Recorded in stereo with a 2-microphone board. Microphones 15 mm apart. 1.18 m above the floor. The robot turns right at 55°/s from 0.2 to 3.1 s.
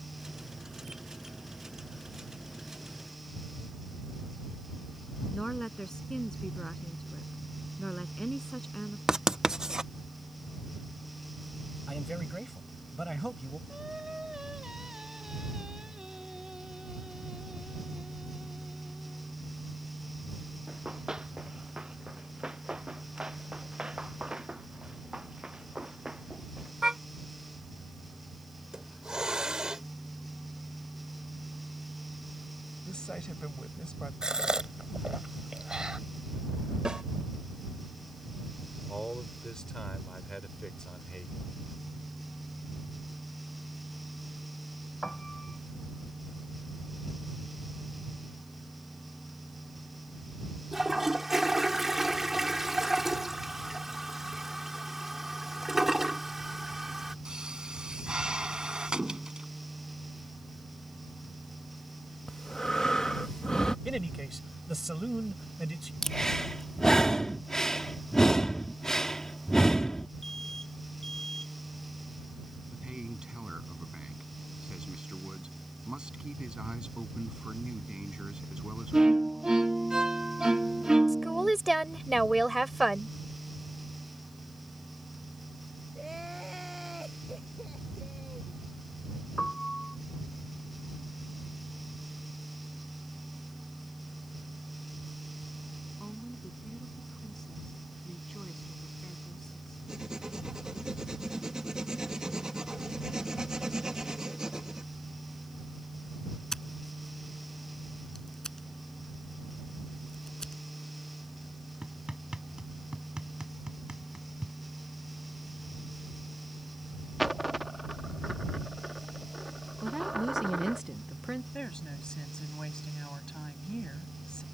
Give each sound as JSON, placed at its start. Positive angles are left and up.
{"t": 5.3, "sound": "a woman speaking", "side_deg": 35}
{"t": 9.1, "sound": "writing", "side_deg": -45}
{"t": 11.9, "sound": "a man speaking", "side_deg": 10}
{"t": 13.7, "sound": "singing", "side_deg": -80}
{"t": 20.7, "sound": "running footsteps", "side_deg": -80}
{"t": 26.8, "sound": "a car horn", "side_deg": -70}
{"t": 28.7, "sound": "a hiss", "side_deg": -60}
{"t": 32.9, "sound": "a woman speaking", "side_deg": 65}
{"t": 34.2, "sound": "a gasp", "side_deg": -70}
{"t": 36.9, "sound": "a snare drum", "side_deg": -55}
{"t": 38.9, "sound": "a man speaking", "side_deg": 45}
{"t": 45.0, "sound": "a piano", "side_deg": 50}
{"t": 50.7, "sound": "a toilet flushing", "side_deg": -30}
{"t": 57.2, "sound": "a pop", "side_deg": -75}
{"t": 62.3, "sound": "breathing", "side_deg": 65}
{"t": 63.9, "sound": "a man speaking", "side_deg": -25}
{"t": 66.0, "sound": "breathing", "side_deg": 45}
{"t": 70.2, "sound": "an alarm", "side_deg": 30}
{"t": 72.7, "sound": "a man speaking", "side_deg": -65}
{"t": 78.9, "sound": "a violin", "side_deg": -50}
{"t": 81.1, "sound": "a woman speaking", "side_deg": -10}
{"t": 86.0, "sound": "crying", "side_deg": -20}
{"t": 89.4, "sound": "a piano", "side_deg": 60}
{"t": 96.0, "sound": "a woman speaking", "side_deg": 25}
{"t": 99.9, "sound": "writing", "side_deg": -65}
{"t": 106.5, "sound": "scissors", "side_deg": 30}
{"t": 111.8, "sound": "hammering", "side_deg": -75}
{"t": 117.2, "sound": "a dropped coin", "side_deg": -5}
{"t": 119.8, "sound": "a woman speaking", "side_deg": -20}
{"t": 121.5, "sound": "a woman speaking", "side_deg": 55}